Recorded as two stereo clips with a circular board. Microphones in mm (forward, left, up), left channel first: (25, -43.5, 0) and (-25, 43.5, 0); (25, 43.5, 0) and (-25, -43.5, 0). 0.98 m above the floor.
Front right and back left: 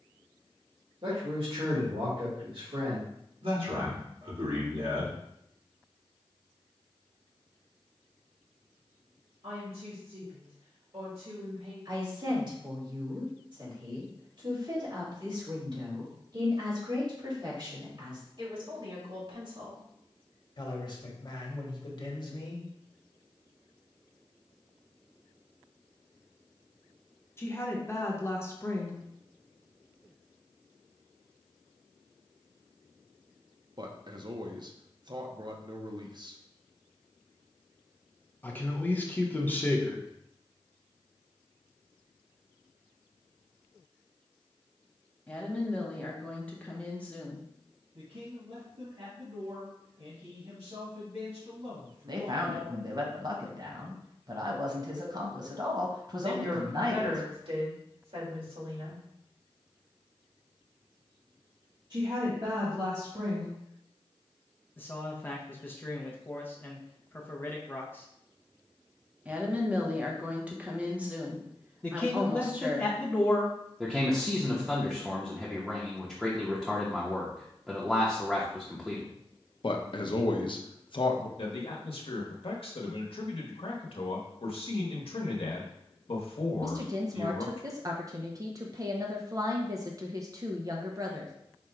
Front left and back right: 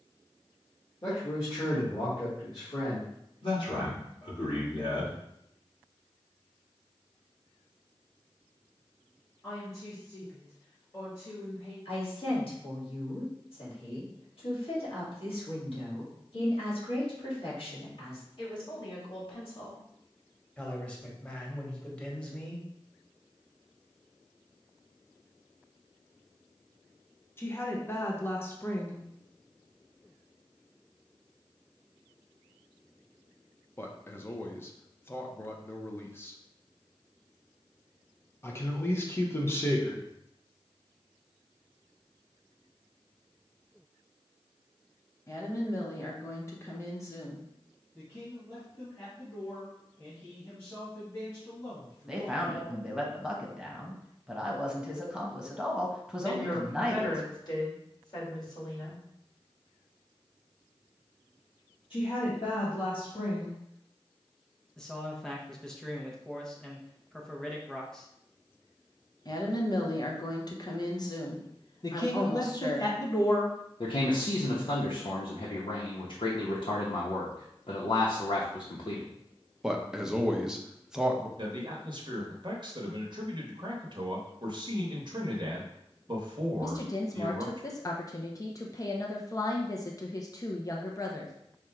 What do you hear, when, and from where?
1.0 s a man speaking: 105° left, 1.7 m
3.4 s a man speaking: 100° left, 2 m
9.4 s a woman speaking: 120° left, 1.6 m
11.8 s a woman speaking: 80° left, 2.0 m
18.4 s a woman speaking: 85° left, 2.5 m
20.6 s a man speaking: 20° right, 1.1 m
27.4 s a woman speaking: 5° right, 0.9 m
33.8 s a man speaking: 120° left, 0.7 m
38.4 s a man speaking: 5° left, 0.9 m
45.3 s a woman speaking: 10° left, 0.8 m
48.0 s a man speaking: 125° left, 1.8 m
52.1 s a man speaking: 160° left, 1.0 m
56.2 s a woman speaking: 105° left, 2 m
61.9 s a woman speaking: 80° left, 1.4 m
64.8 s a man speaking: 20° right, 0.6 m
69.2 s a woman speaking: 50° left, 0.9 m
71.8 s a man speaking: 15° left, 0.8 m
73.8 s a man speaking: 35° left, 0.8 m
79.6 s a man speaking: 35° right, 0.6 m
81.4 s a man speaking: 80° right, 0.8 m
86.6 s a woman speaking: 90° left, 0.6 m